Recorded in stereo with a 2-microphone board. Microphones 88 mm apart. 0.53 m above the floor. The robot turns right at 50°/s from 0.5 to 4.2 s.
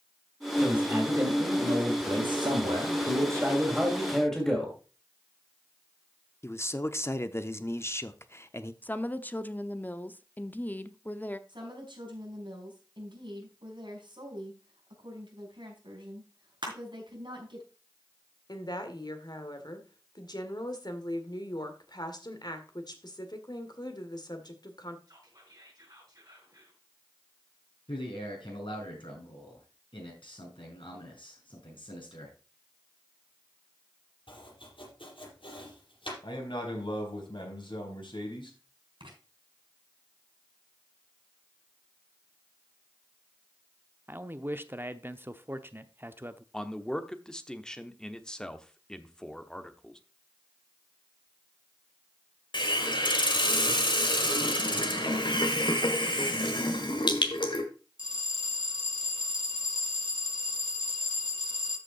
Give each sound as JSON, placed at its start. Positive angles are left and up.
{"t": 0.6, "sound": "a man speaking", "azimuth_deg": -175, "distance_m": 2.5}
{"t": 6.4, "sound": "a man speaking", "side_deg": 30, "distance_m": 0.8}
{"t": 8.8, "sound": "a woman speaking", "side_deg": 20, "distance_m": 0.7}
{"t": 11.5, "sound": "a woman speaking", "side_deg": -70, "distance_m": 4.5}
{"t": 16.6, "sound": "crushing", "side_deg": -60, "distance_m": 4.5}
{"t": 18.5, "sound": "a woman speaking", "side_deg": 55, "distance_m": 1.8}
{"t": 25.1, "sound": "whispering", "side_deg": -50, "distance_m": 4.5}
{"t": 27.9, "sound": "a man speaking", "side_deg": 85, "distance_m": 6.5}
{"t": 34.3, "sound": "chopping", "side_deg": 90, "distance_m": 5.5}
{"t": 36.2, "sound": "a man speaking", "side_deg": 75, "distance_m": 4.5}
{"t": 39.0, "sound": "writing", "side_deg": -75, "distance_m": 6.5}
{"t": 44.1, "sound": "a man speaking", "side_deg": -25, "distance_m": 0.8}
{"t": 46.5, "sound": "a man speaking", "side_deg": 10, "distance_m": 0.9}
{"t": 52.5, "sound": "a hiss", "side_deg": 70, "distance_m": 1.7}
{"t": 58.0, "sound": "a bell", "side_deg": -80, "distance_m": 1.4}